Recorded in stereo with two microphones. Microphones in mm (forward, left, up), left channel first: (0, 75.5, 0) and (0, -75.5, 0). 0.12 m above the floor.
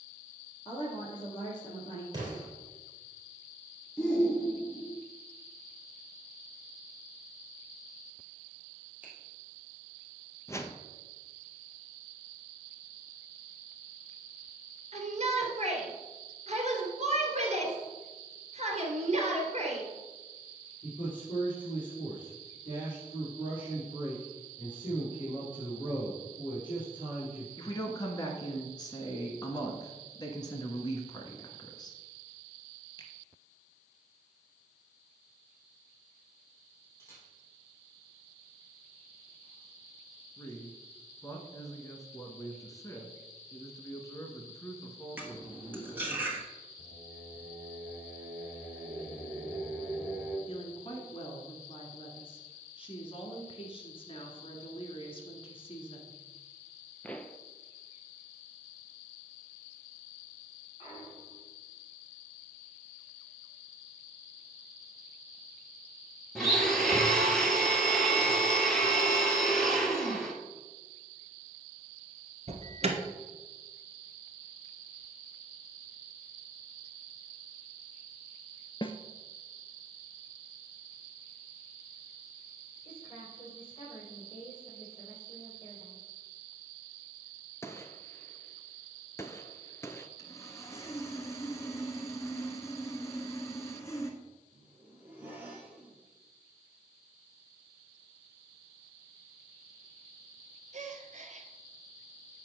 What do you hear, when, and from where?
0.7 s a woman speaking: 30° left (ahead or behind), 3.5 m
2.1 s an explosion: 30° right (ahead or behind), 3.5 m
4.0 s a shout: 5° left (ahead or behind), 1.4 m
9.0 s a finger snap: 10° right (ahead or behind), 3 m
10.5 s a whoosh: 20° left (ahead or behind), 0.7 m
14.9 s a shout: 50° right (ahead or behind), 2.5 m
20.8 s a man speaking: 30° left (ahead or behind), 4 m
27.6 s a woman speaking: 30° left (ahead or behind), 1.2 m
33.0 s a finger snap: 25° left (ahead or behind), 1.6 m
37.0 s a camera shutter: 20° left (ahead or behind), 4 m
40.4 s a man speaking: 20° left (ahead or behind), 1.3 m
45.2 s cutlery clinking: 15° right (ahead or behind), 1.3 m
46.8 s singing: 40° left (ahead or behind), 4.5 m
50.5 s a woman speaking: 40° left (ahead or behind), 1.6 m
57.0 s a pop: 10° left (ahead or behind), 0.5 m
60.8 s a clunk: 35° left (ahead or behind), 4.5 m
66.3 s a blender: 5° left (ahead or behind), 1.5 m
72.5 s an alarm: 50° right (ahead or behind), 1.1 m
78.8 s a snare drum: 35° left (ahead or behind), 0.5 m
82.8 s a woman speaking: 35° left (ahead or behind), 4.5 m
87.6 s a gunshot: 20° left (ahead or behind), 0.6 m
90.2 s sawing: 20° left (ahead or behind), 1.2 m
94.5 s a zipper: 10° right (ahead or behind), 1.8 m
100.7 s a gasp: 60° right (ahead or behind), 0.8 m